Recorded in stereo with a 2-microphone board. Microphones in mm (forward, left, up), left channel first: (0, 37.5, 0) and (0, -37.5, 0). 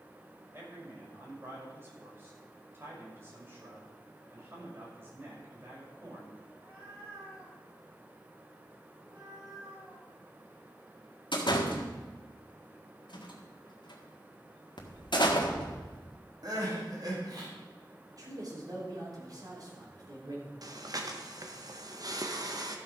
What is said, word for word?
Every man unbridled his horse, tied him to some shrub, and hung about his neck a bag of corn. Treat us as though we ought to be satisfied if they bring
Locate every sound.
0.5 s a man speaking: 35° right (ahead or behind), 6 m
6.5 s a cat meowing: 80° right, 5 m
11.3 s a door slam: 75° left (ahead or behind), 1.7 m
16.4 s crying: 55° right (ahead or behind), 2.5 m
18.1 s a man speaking: 50° right (ahead or behind), 3.5 m
20.6 s breathing: 55° right (ahead or behind), 1.1 m